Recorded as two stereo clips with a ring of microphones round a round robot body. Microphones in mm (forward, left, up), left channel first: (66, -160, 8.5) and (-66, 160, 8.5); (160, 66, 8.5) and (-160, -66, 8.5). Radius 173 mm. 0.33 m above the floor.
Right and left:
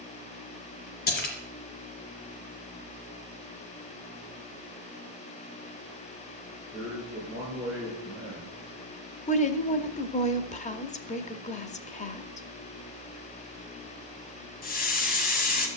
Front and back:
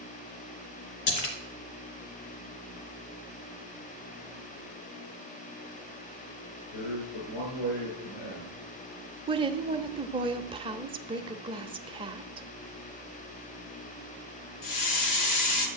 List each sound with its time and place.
1.1 s a splash: 5° right, 3 m
6.7 s a man speaking: 30° left, 6 m
9.3 s a woman speaking: 105° right, 0.9 m
14.6 s a hiss: 5° right, 2 m